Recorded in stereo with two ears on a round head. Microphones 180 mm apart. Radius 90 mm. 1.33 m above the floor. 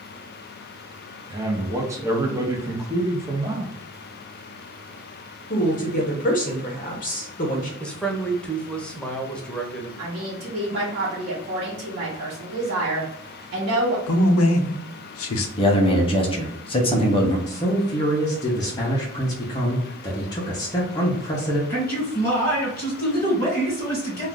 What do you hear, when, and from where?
1.3 s a man speaking: 15° right (ahead or behind), 0.8 m
5.5 s a woman speaking: 40° left (ahead or behind), 0.7 m
7.8 s a man speaking: 5° left (ahead or behind), 0.6 m
10.0 s a woman speaking: 65° right (ahead or behind), 0.9 m
14.1 s a man speaking: 75° left (ahead or behind), 0.6 m
15.6 s a man speaking: 25° left (ahead or behind), 0.7 m
17.5 s a man speaking: 20° left (ahead or behind), 0.7 m
21.7 s a man speaking: 15° left (ahead or behind), 1.5 m